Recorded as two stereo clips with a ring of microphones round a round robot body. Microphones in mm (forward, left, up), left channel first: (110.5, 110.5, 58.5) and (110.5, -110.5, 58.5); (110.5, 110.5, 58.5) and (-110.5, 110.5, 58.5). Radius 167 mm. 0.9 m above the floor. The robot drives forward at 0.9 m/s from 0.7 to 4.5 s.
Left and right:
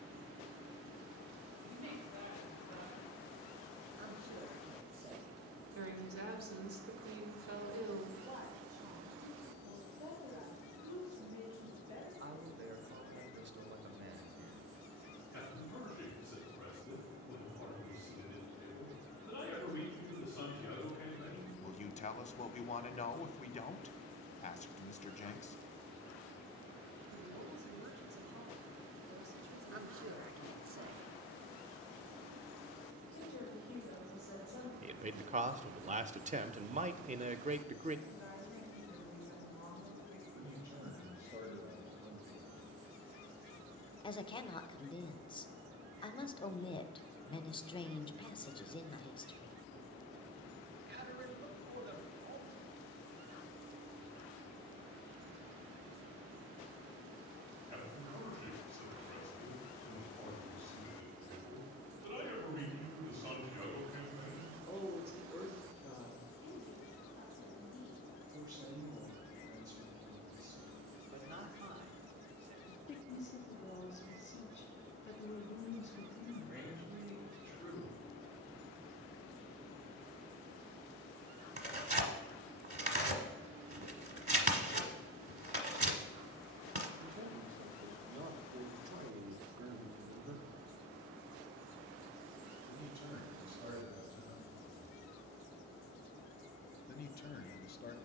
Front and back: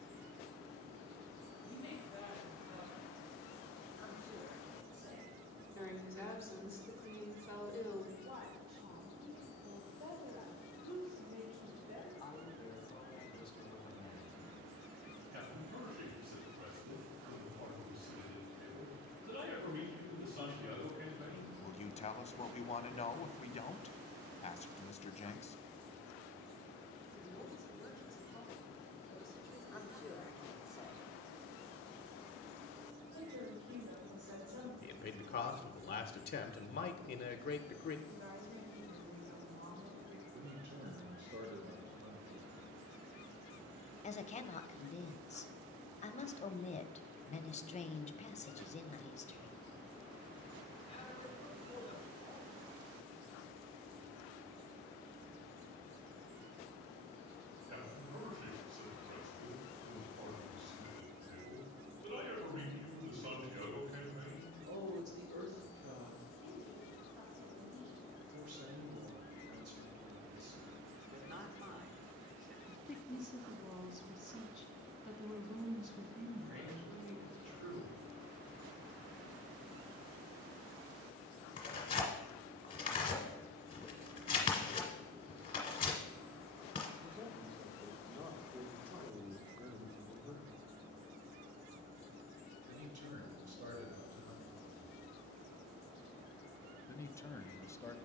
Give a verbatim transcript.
During his absence, the queen fell ill. I will verify that just a moment, ma'am. Captain Pershing, said the president, when the party was seated at the table. Did I ever read you the Santiago campaign? Will you tell us what we want to know if we don't? Asked Mister Jenks. I'm sure I can't say. He admitted the cost of the last attempt and might, in a great degree. As I cannot convince, I must omit many strange passages in my history. Captain Pershing, said the president, when the party was seated at the table. Did I ever read you the Santiago campaign? Oh, it's the Earth God. Indeed, thought so indeed. We're saying more, answering words. But not mine, they say. The thickness of the walls was such that there were rooms within. Strange indeed, but true. That looks like a yacht or trying experiment in verticals. Then he turned and started out to hunt. Then he turned and started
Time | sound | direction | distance
1.6 | a woman speaking | 70° right | 2.5 m
4.0 | a woman speaking | 85° right | 0.7 m
5.8 | a woman speaking | 100° right | 1.2 m
8.2 | a woman speaking | 165° right | 1.3 m
12.2 | a man speaking | 65° right | 0.9 m
15.3 | a man speaking | straight behind | 2.5 m
21.6 | a man speaking | 45° left | 0.6 m
27.1 | a woman speaking | 90° right | 1.4 m
29.7 | a woman speaking | 95° right | 0.6 m
33.1 | a woman speaking | 145° right | 3.5 m
34.8 | a man speaking | 35° right | 0.5 m
38.1 | a woman speaking | 175° left | 2.5 m
40.3 | a man speaking | 165° right | 0.7 m
44.0 | a woman speaking | 35° left | 0.6 m
50.9 | a man speaking | 60° right | 1.0 m
57.7 | a man speaking | 160° right | 3.5 m
64.7 | a woman speaking | 165° left | 2.5 m
66.4 | a woman speaking | 175° right | 2.5 m
68.2 | a man speaking | 170° right | 0.9 m
71.1 | a man speaking | 140° right | 0.8 m
72.7 | a woman speaking | 100° left | 0.8 m
76.4 | a man speaking | 170° left | 2.5 m
81.6 | tearing paper | 60° right | 1.0 m
87.0 | a man speaking | 110° right | 0.8 m
92.7 | a man speaking | 165° right | 2.5 m
96.9 | a man speaking | 75° left | 0.5 m